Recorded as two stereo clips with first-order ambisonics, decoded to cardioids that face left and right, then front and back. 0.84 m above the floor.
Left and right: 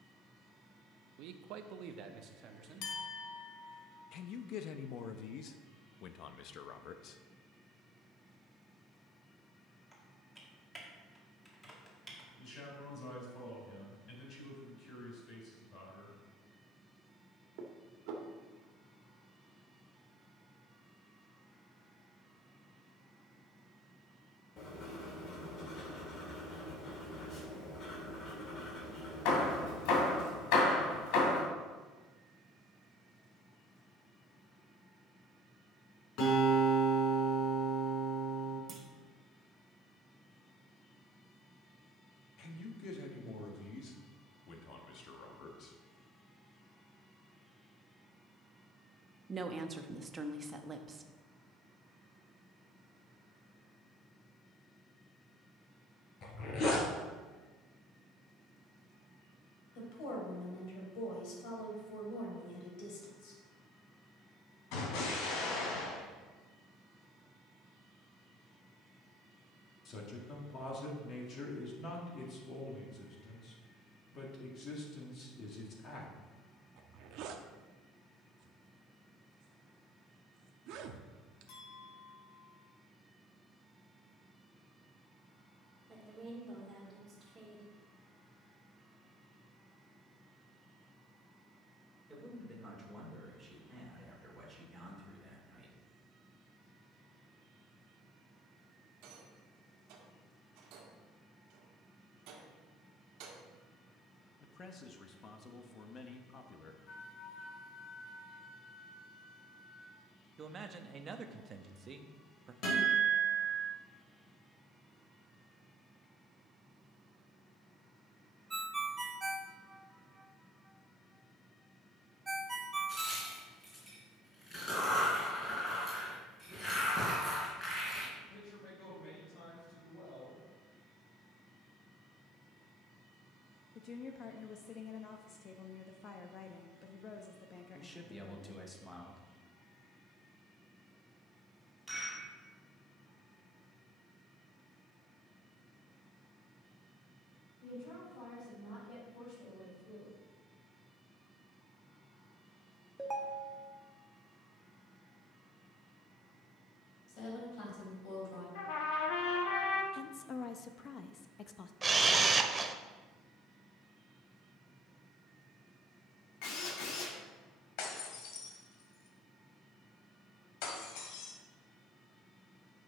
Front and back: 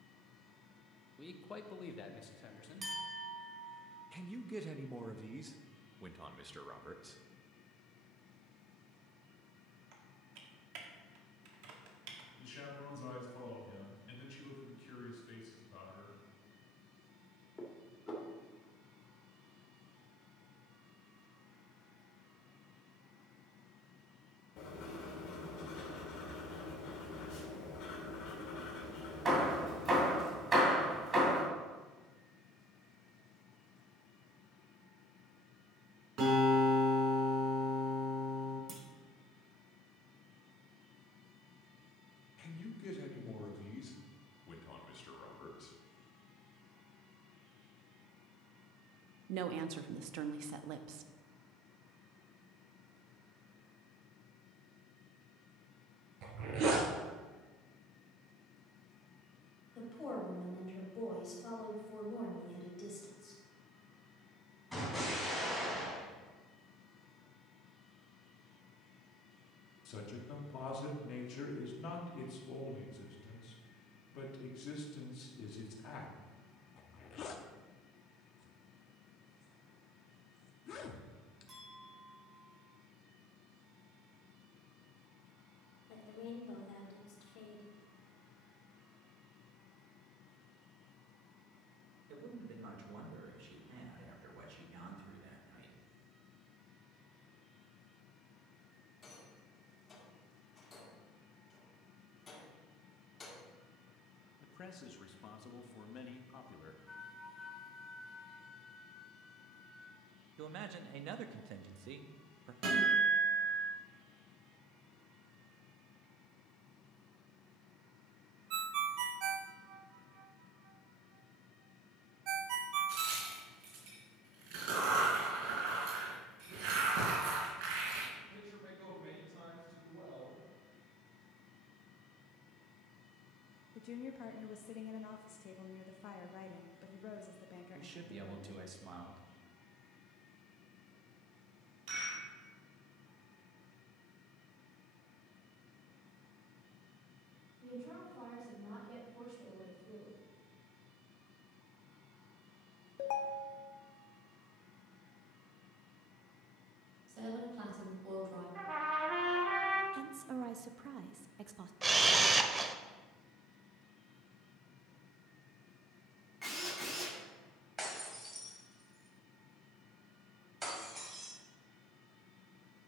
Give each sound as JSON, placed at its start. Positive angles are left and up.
{"t": 1.2, "sound": "a man speaking", "azimuth_deg": -90, "distance_m": 0.7}
{"t": 2.8, "sound": "a clink", "azimuth_deg": 105, "distance_m": 2.0}
{"t": 4.1, "sound": "a man speaking", "azimuth_deg": 100, "distance_m": 0.6}
{"t": 9.9, "sound": "typing on a keyboard", "azimuth_deg": 175, "distance_m": 1.7}
{"t": 12.4, "sound": "a man speaking", "azimuth_deg": 30, "distance_m": 3.5}
{"t": 17.6, "sound": "dishes clattering", "azimuth_deg": -75, "distance_m": 1.7}
{"t": 24.6, "sound": "writing", "azimuth_deg": 35, "distance_m": 2.5}
{"t": 29.2, "sound": "hammering", "azimuth_deg": 110, "distance_m": 2.5}
{"t": 36.2, "sound": "a guitar", "azimuth_deg": 130, "distance_m": 4.0}
{"t": 38.7, "sound": "a clunk", "azimuth_deg": -135, "distance_m": 1.0}
{"t": 42.4, "sound": "a man speaking", "azimuth_deg": 50, "distance_m": 1.5}
{"t": 49.3, "sound": "a woman speaking", "azimuth_deg": -160, "distance_m": 0.8}
{"t": 56.2, "sound": "a zipper", "azimuth_deg": 140, "distance_m": 2.0}
{"t": 59.8, "sound": "a woman speaking", "azimuth_deg": 65, "distance_m": 3.5}
{"t": 64.7, "sound": "an explosion", "azimuth_deg": 90, "distance_m": 3.0}
{"t": 69.8, "sound": "a man speaking", "azimuth_deg": 35, "distance_m": 1.9}
{"t": 76.8, "sound": "a zipper", "azimuth_deg": -55, "distance_m": 0.8}
{"t": 81.5, "sound": "a clink", "azimuth_deg": 110, "distance_m": 4.5}
{"t": 85.9, "sound": "a woman speaking", "azimuth_deg": -15, "distance_m": 2.0}
{"t": 92.1, "sound": "a man speaking", "azimuth_deg": 180, "distance_m": 2.5}
{"t": 99.0, "sound": "a rattle", "azimuth_deg": -70, "distance_m": 1.9}
{"t": 104.4, "sound": "a man speaking", "azimuth_deg": 35, "distance_m": 1.0}
{"t": 106.9, "sound": "a flute", "azimuth_deg": 80, "distance_m": 2.0}
{"t": 110.4, "sound": "a man speaking", "azimuth_deg": -155, "distance_m": 0.7}
{"t": 112.6, "sound": "a guitar", "azimuth_deg": 135, "distance_m": 4.0}
{"t": 118.5, "sound": "a ringtone", "azimuth_deg": -170, "distance_m": 0.6}
{"t": 122.9, "sound": "a crack", "azimuth_deg": 165, "distance_m": 3.5}
{"t": 128.2, "sound": "a man speaking", "azimuth_deg": 145, "distance_m": 4.5}
{"t": 133.8, "sound": "a woman speaking", "azimuth_deg": 35, "distance_m": 0.7}
{"t": 137.7, "sound": "a man speaking", "azimuth_deg": 170, "distance_m": 1.0}
{"t": 141.9, "sound": "a rattle", "azimuth_deg": 175, "distance_m": 4.5}
{"t": 147.6, "sound": "a woman speaking", "azimuth_deg": 130, "distance_m": 4.5}
{"t": 153.0, "sound": "a ringtone", "azimuth_deg": -5, "distance_m": 0.8}
{"t": 157.1, "sound": "a woman speaking", "azimuth_deg": 130, "distance_m": 4.0}
{"t": 158.6, "sound": "a trumpet", "azimuth_deg": 105, "distance_m": 1.2}
{"t": 159.9, "sound": "a woman speaking", "azimuth_deg": 135, "distance_m": 0.6}
{"t": 161.8, "sound": "a camera shutter", "azimuth_deg": -135, "distance_m": 0.6}
{"t": 166.4, "sound": "a drill", "azimuth_deg": 95, "distance_m": 2.5}
{"t": 167.8, "sound": "breaking glass", "azimuth_deg": 100, "distance_m": 2.0}